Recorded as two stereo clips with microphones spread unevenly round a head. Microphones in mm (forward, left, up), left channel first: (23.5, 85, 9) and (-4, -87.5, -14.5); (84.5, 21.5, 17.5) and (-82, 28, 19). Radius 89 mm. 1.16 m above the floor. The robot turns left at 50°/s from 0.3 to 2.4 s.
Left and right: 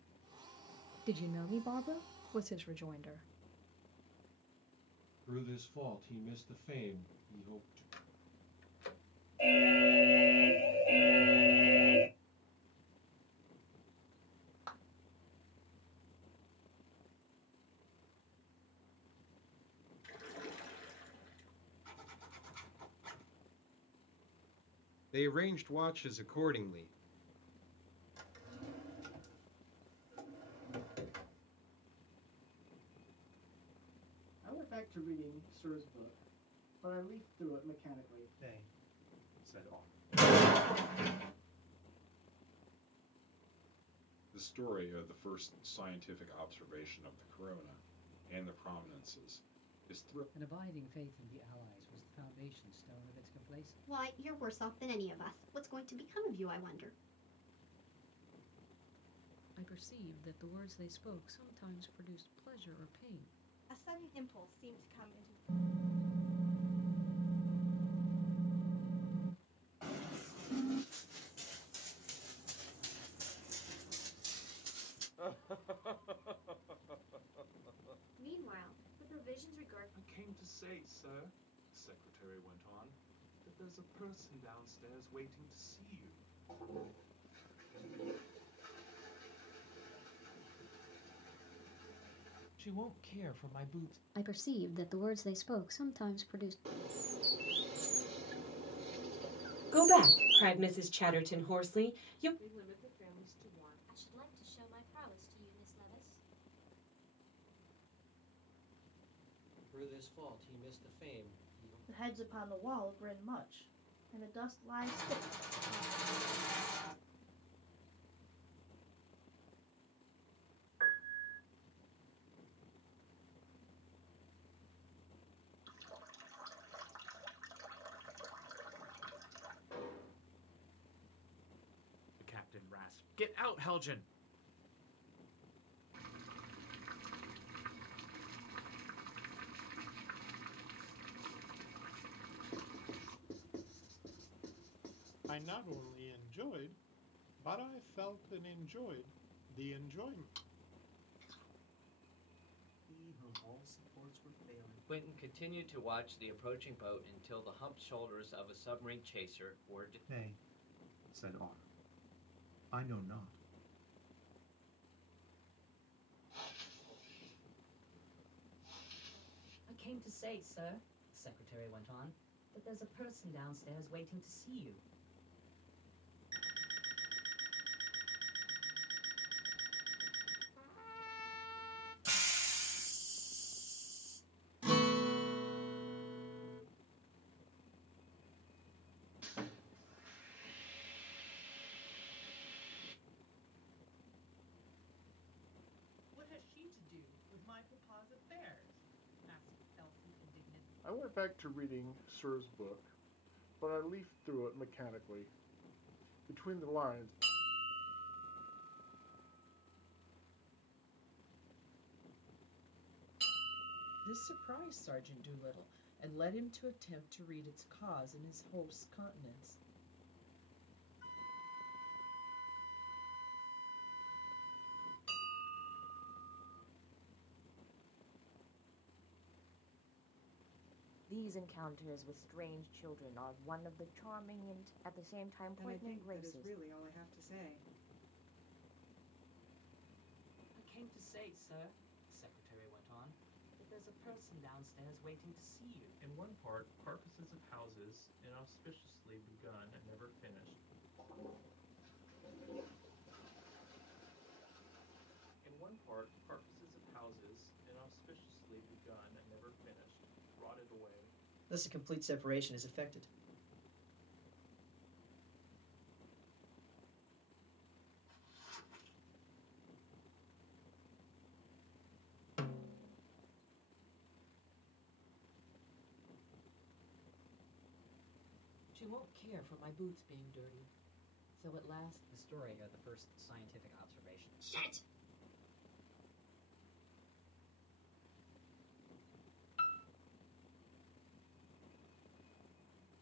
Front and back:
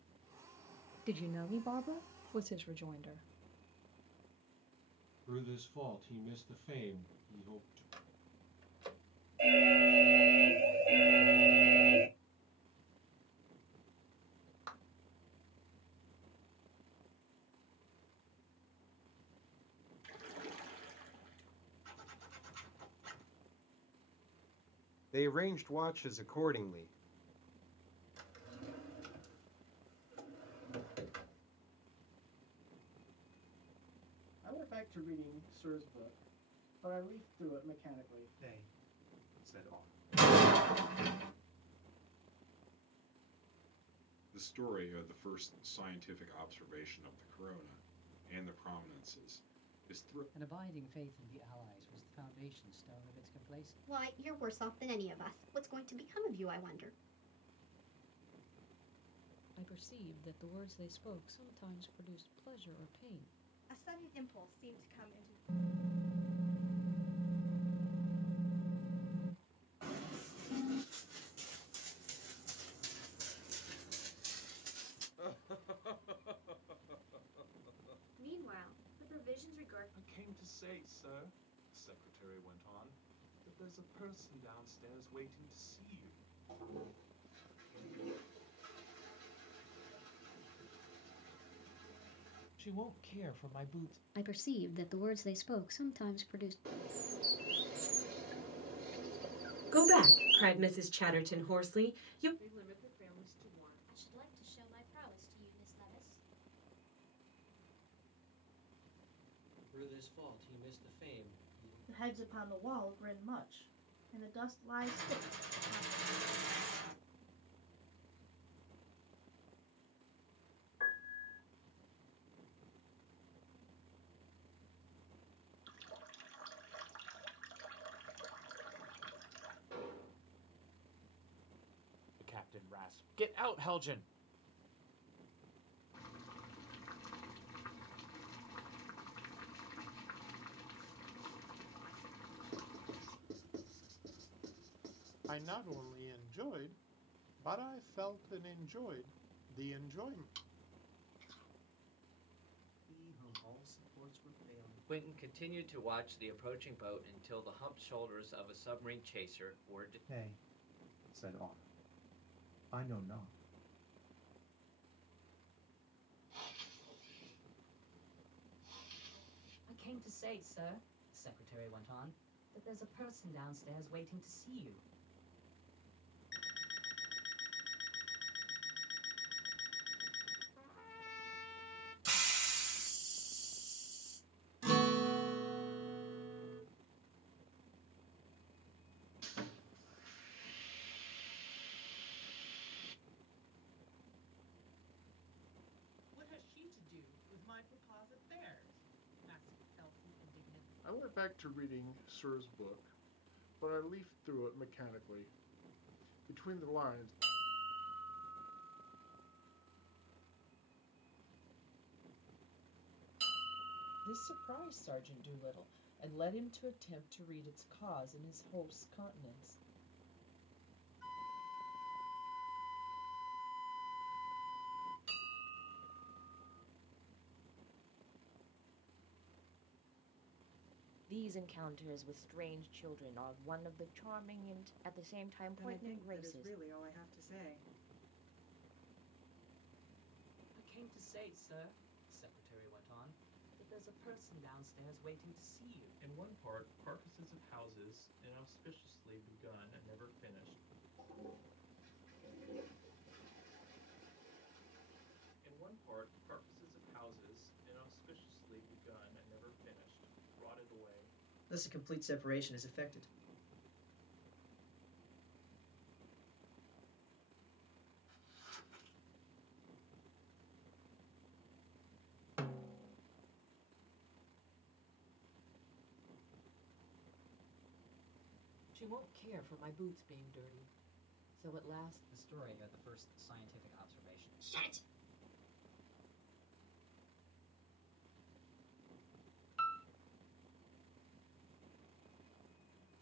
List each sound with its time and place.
1.1 s a woman speaking: 105° right, 0.6 m; by 3.3 s 170° right, 0.6 m
5.3 s a man speaking: 125° left, 1.4 m
7.9 s a microwave: 115° left, 0.8 m
9.4 s an alarm: 140° left, 1.6 m
14.7 s a clap: straight behind, 1.9 m
20.0 s a splash: 135° left, 1.8 m
21.9 s a zipper: 165° left, 4.5 m
25.1 s a man speaking: 65° left, 0.6 m
28.2 s a drawer: 170° right, 1.6 m
34.4 s a man speaking: 175° left, 2.5 m
38.4 s a man speaking: 140° left, 2.5 m
40.1 s a door slam: 160° left, 3.5 m
44.3 s a man speaking: 145° left, 2.5 m
50.3 s a man speaking: 90° left, 0.9 m
53.9 s a woman speaking: 140° left, 1.5 m
59.6 s a woman speaking: 50° left, 0.6 m
63.7 s a woman speaking: 20° left, 1.0 m
65.5 s typing on a keyboard: 155° left, 2 m
69.8 s running footsteps: 160° left, 4 m; by 75.1 s 150° right, 1.6 m
75.2 s laughter: 5° right, 0.8 m
78.2 s a woman speaking: 150° left, 3.5 m
79.9 s a man speaking: 175° left, 2.5 m
86.5 s a toilet flushing: 155° left, 3 m
92.6 s a woman speaking: 35° left, 0.7 m
94.2 s a woman speaking: 10° left, 0.6 m
96.7 s a bird: 155° right, 1.2 m
99.7 s a woman speaking: 150° left, 3.5 m
102.4 s a woman speaking: 150° left, 4 m
103.9 s a woman speaking: 160° left, 3 m
109.7 s a man speaking: 170° left, 4 m
111.9 s a woman speaking: straight behind, 1.1 m
114.8 s keys jangling: 160° left, 3 m
120.8 s a piano: 60° right, 1.3 m
125.7 s a running tap: 175° right, 0.8 m
129.7 s an explosion: 160° left, 1.9 m
132.2 s a man speaking: 115° left, 0.7 m
135.9 s boiling: 75° right, 0.9 m
142.5 s writing: 165° left, 1.8 m
145.3 s a man speaking: 125° left, 0.6 m
150.3 s chewing: 155° left, 3.5 m
152.9 s a man speaking: 160° left, 4 m
154.9 s a man speaking: 145° left, 1.2 m
160.1 s a man speaking: 105° right, 1.0 m
166.3 s breathing: 135° left, 1.8 m
169.7 s a man speaking: 160° left, 3.5 m
176.3 s an alarm clock: 35° right, 1.1 m
180.6 s a trumpet: 80° left, 0.9 m
182.1 s a hiss: 170° right, 1.6 m
184.6 s a guitar: straight behind, 2 m
189.2 s sawing: straight behind, 0.7 m
196.1 s a woman speaking: 165° left, 3.5 m
200.8 s a man speaking: straight ahead, 0.8 m
207.2 s a bell: 165° left, 4.5 m
214.1 s a woman speaking: 50° left, 0.6 m
221.0 s a flute: 85° left, 0.7 m
225.1 s a bell: 165° left, 2.5 m
231.1 s a woman speaking: 160° left, 0.5 m
235.6 s a woman speaking: 145° left, 2.5 m
240.6 s a man speaking: 165° left, 4 m
246.0 s a man speaking: 165° left, 4 m
251.0 s a toilet flushing: 145° left, 4 m
255.4 s a man speaking: 160° left, 2.5 m
261.5 s a man speaking: 40° right, 1.1 m
268.1 s a zipper: 155° left, 3 m
272.4 s a snare drum: 110° left, 0.8 m
278.8 s a woman speaking: 140° left, 1.2 m
282.1 s a man speaking: 170° left, 3.5 m
284.4 s a shout: 170° left, 3.5 m
289.6 s a piano: 90° left, 0.9 m